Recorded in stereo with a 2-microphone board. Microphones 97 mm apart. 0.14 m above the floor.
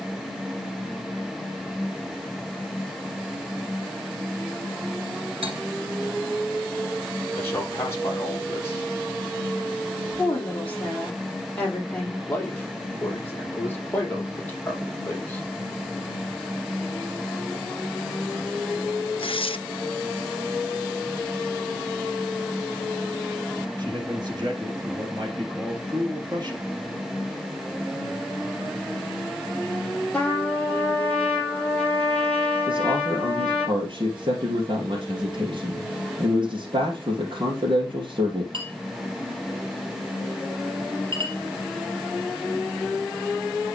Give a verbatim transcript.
Michelle passed by all of this. Poor little Sarah. Everything. Life, for example, is quite a depraved place. She had been subjected to what might be called cruel oppression. This offer on his part she accepted without much hesitation, and was dispatched with a confidential servant.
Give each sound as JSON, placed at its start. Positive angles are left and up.
{"t": 5.4, "sound": "cutlery clinking", "side_deg": -75, "distance_m": 3.5}
{"t": 7.4, "sound": "a man speaking", "side_deg": 25, "distance_m": 4.5}
{"t": 10.1, "sound": "a woman speaking", "side_deg": 15, "distance_m": 5.5}
{"t": 12.2, "sound": "a man speaking", "side_deg": 20, "distance_m": 5.0}
{"t": 19.2, "sound": "tearing paper", "side_deg": 70, "distance_m": 0.6}
{"t": 23.8, "sound": "a man speaking", "side_deg": -45, "distance_m": 1.8}
{"t": 30.1, "sound": "a trumpet", "side_deg": 10, "distance_m": 4.0}
{"t": 32.7, "sound": "a man speaking", "side_deg": -60, "distance_m": 2.5}
{"t": 38.5, "sound": "a clink", "side_deg": -55, "distance_m": 3.0}